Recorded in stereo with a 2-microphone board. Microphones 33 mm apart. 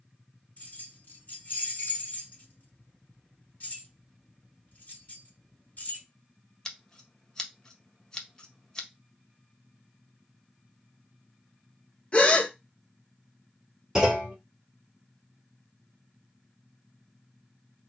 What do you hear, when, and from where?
0.6 s keys jangling: 50° left (ahead or behind), 1.8 m
6.7 s scissors: 20° left (ahead or behind), 0.6 m
12.1 s a gasp: 35° left (ahead or behind), 0.7 m
13.9 s a clunk: 10° right (ahead or behind), 1.8 m